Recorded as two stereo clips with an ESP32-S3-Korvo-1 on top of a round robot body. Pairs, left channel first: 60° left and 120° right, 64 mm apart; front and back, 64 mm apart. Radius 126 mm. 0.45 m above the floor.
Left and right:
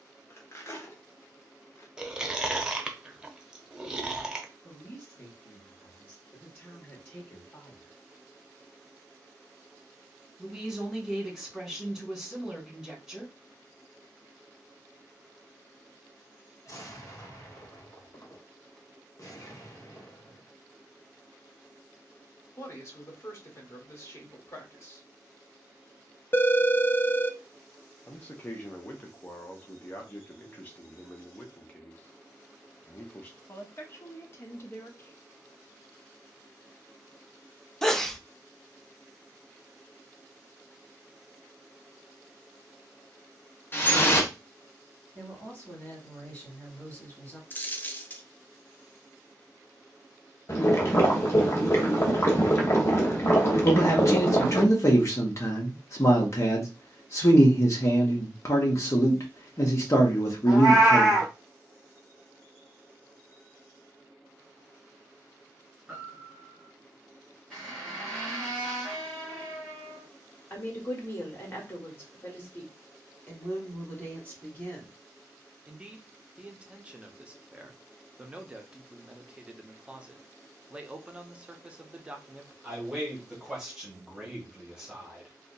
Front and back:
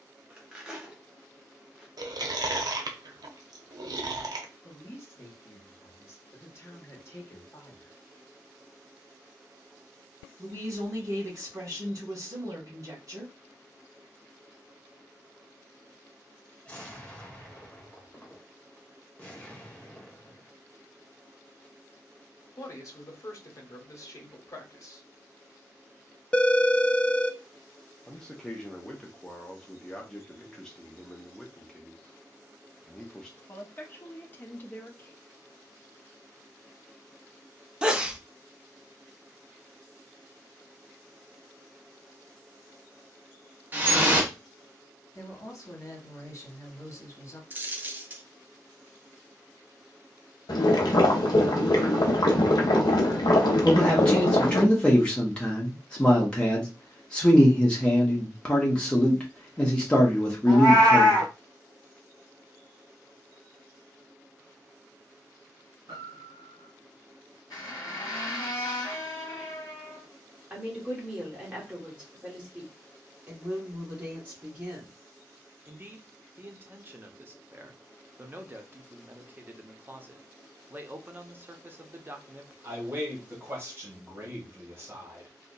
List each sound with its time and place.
0.3 s cutlery clinking: 105° left, 1.0 m
2.0 s chewing: 160° left, 0.6 m
4.6 s a woman speaking: 15° left, 1.5 m
10.4 s a woman speaking: 155° left, 2.5 m
16.6 s an explosion: 70° left, 1.5 m
22.6 s a man speaking: 25° left, 1.5 m
26.3 s a phone ringing: 60° left, 0.6 m
28.1 s a man speaking: 70° left, 0.9 m
33.5 s a woman speaking: 45° left, 1.1 m
37.8 s a sneeze: 130° left, 0.7 m
43.7 s dripping: 115° left, 0.9 m
45.1 s a woman speaking: 15° left, 1.9 m
47.5 s a dropped coin: 120° left, 0.7 m
50.5 s boiling: 10° left, 0.8 m
53.6 s a man speaking: 70° left, 1.1 m
60.5 s a cat meowing: 155° left, 2.5 m
65.9 s a piano: 160° left, 1.9 m
67.5 s a squeak: 20° right, 1.1 m
70.5 s a woman speaking: 110° left, 1.9 m
73.3 s a woman speaking: 120° left, 2.5 m
75.7 s a man speaking: 175° right, 0.9 m
82.6 s a man speaking: 165° left, 1.6 m